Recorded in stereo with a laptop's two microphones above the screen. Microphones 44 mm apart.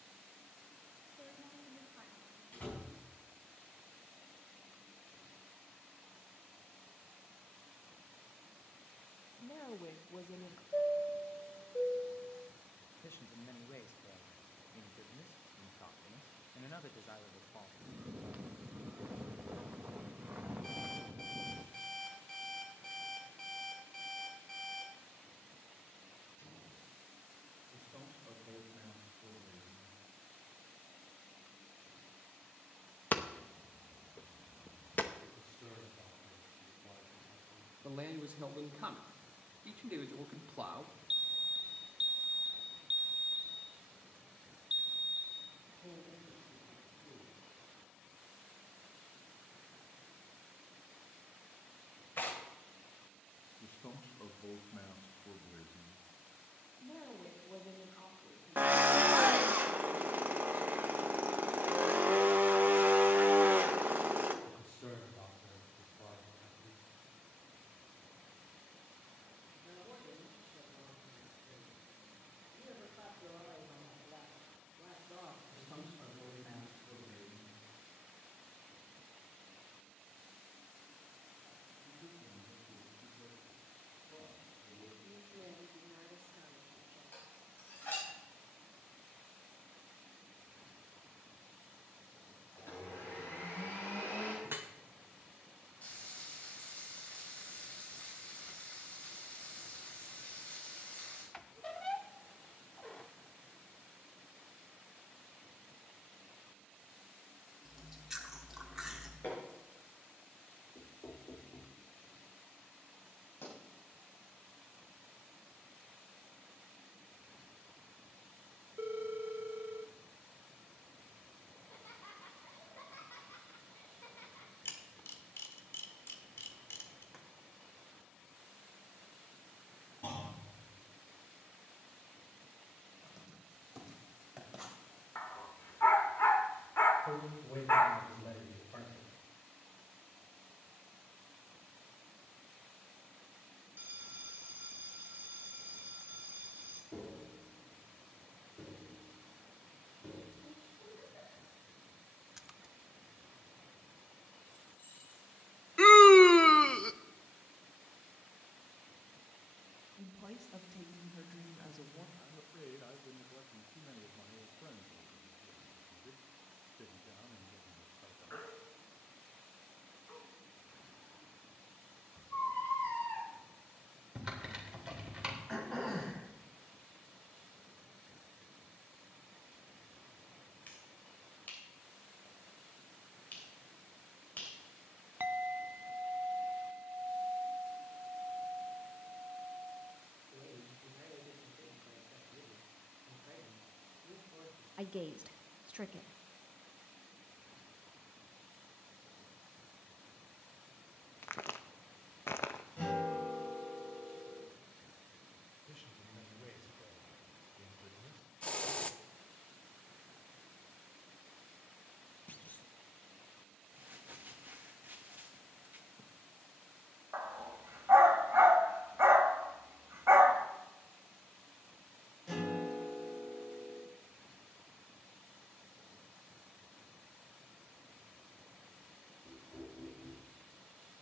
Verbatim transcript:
Merwin was an efficient in many ways, Phil. In business, in thoughtfulness, and in other desirable qualities. The stomp of Old Man Forward. The stern father required protection. The land was held in common. Each individual could plow, whole industry was fluid. The stumps of both masts were blazing. Merwin was in an awkward position. The stern doctor replied protection. Now Morgan, said Longford graciously, have you ever clapped your eyes on that black black dog? The stumps of both masts were blazing. The good one appeared to be deadly, but there were... These men do not astonish you, Shepard. Hope went down his letter's apartment. In place of taking her dream as a warning. I'm afraid I've been neglecting too many of my old friends lately, Whitman admitted, sitting down and getting his pipe out. Wade, entirely disconcerted by Seth's rudeness and frightened, moved towards him. I gazed, stricken. Efficient in many ways, Phil. In goodness.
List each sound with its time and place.
1.2 s a woman speaking: 5° right (ahead or behind), 1.7 m; by 2.4 s 35° right (ahead or behind), 2.0 m
2.5 s a door slam: 40° left (ahead or behind), 6.5 m
9.4 s a woman speaking: 60° left (ahead or behind), 0.7 m
10.7 s a chime: 20° left (ahead or behind), 0.9 m
13.0 s a man speaking: 75° left (ahead or behind), 0.8 m
17.8 s snoring: 40° right (ahead or behind), 1.0 m
20.6 s an alarm clock: 15° left (ahead or behind), 2.5 m
26.4 s an explosion: 85° left, 4 m
27.7 s a man speaking: 45° right (ahead or behind), 2 m
33.1 s hammering: 40° left (ahead or behind), 0.8 m
35.2 s a man speaking: 25° left (ahead or behind), 3 m
37.8 s a man speaking: 30° right (ahead or behind), 1.6 m
41.1 s a fire alarm: 20° right (ahead or behind), 1.4 m
45.7 s a man speaking: 25° left (ahead or behind), 5.5 m
52.2 s tearing paper: 50° left (ahead or behind), 2.5 m
53.6 s a man speaking: 55° left (ahead or behind), 1.2 m
56.8 s a woman speaking: 25° left (ahead or behind), 2.5 m
58.6 s a drill: 50° right (ahead or behind), 1.1 m
64.5 s a man speaking: 65° left (ahead or behind), 2 m
69.6 s a man speaking: 15° right (ahead or behind), 3.5 m
75.5 s a man speaking: 5° left (ahead or behind), 6 m
81.8 s a man speaking: 85° left, 7 m
85.0 s a woman speaking: 65° right (ahead or behind), 2 m
87.1 s dishes clattering: 55° left (ahead or behind), 4 m
92.6 s a blender: 70° left (ahead or behind), 8.5 m
94.4 s dripping: 55° right (ahead or behind), 1.3 m
95.8 s frying: 40° left (ahead or behind), 7 m
101.3 s a squeak: 15° left (ahead or behind), 0.6 m
107.7 s chewing: 10° right (ahead or behind), 1.4 m
109.2 s hammering: 50° left (ahead or behind), 5 m
110.8 s knocking: 60° left (ahead or behind), 0.9 m
113.4 s a pop: 65° left (ahead or behind), 7 m
118.8 s a phone ringing: 55° right (ahead or behind), 0.6 m
121.5 s laughter: 70° left (ahead or behind), 3.5 m
124.7 s a camera shutter: 70° left (ahead or behind), 1.2 m
127.1 s chopping: centre (ahead or behind), 1.5 m
130.0 s a clunk: 55° left (ahead or behind), 8.5 m
133.0 s writing: 10° right (ahead or behind), 3.5 m
135.2 s a dog barking: 60° left (ahead or behind), 1.2 m
137.0 s a man speaking: 85° left, 4 m
143.8 s a bell: 45° right (ahead or behind), 1.1 m
146.9 s tapping: 15° left (ahead or behind), 2.5 m
150.4 s a giggle: 70° left (ahead or behind), 4.5 m
152.4 s a splash: 10° right (ahead or behind), 0.6 m
154.4 s keys jangling: 50° left (ahead or behind), 8.5 m
155.8 s a scream: 20° left (ahead or behind), 0.5 m
160.0 s a woman speaking: centre (ahead or behind), 1.0 m
162.2 s a man speaking: 25° left (ahead or behind), 1.2 m
168.3 s a baby crying: 55° left (ahead or behind), 3.5 m
174.2 s typing on a keyboard: 15° right (ahead or behind), 3.5 m
175.5 s throat clearing: 10° left (ahead or behind), 5 m
180.7 s a finger snap: 40° left (ahead or behind), 3 m
185.2 s a clink: 55° right (ahead or behind), 0.5 m
190.3 s a man speaking: 60° right (ahead or behind), 2 m
194.8 s a woman speaking: 30° right (ahead or behind), 0.6 m
201.2 s a crack: 65° left (ahead or behind), 0.6 m
202.8 s a guitar: 40° left (ahead or behind), 3.5 m
205.7 s a man speaking: centre (ahead or behind), 3 m
208.4 s a hiss: 30° left (ahead or behind), 0.7 m
212.3 s a clunk: 40° left (ahead or behind), 0.7 m
213.7 s crumpling: 45° right (ahead or behind), 1.1 m
217.1 s a dog barking: 70° right (ahead or behind), 1.5 m
222.3 s a guitar: 5° left (ahead or behind), 3 m
229.2 s knocking: 15° right (ahead or behind), 3.5 m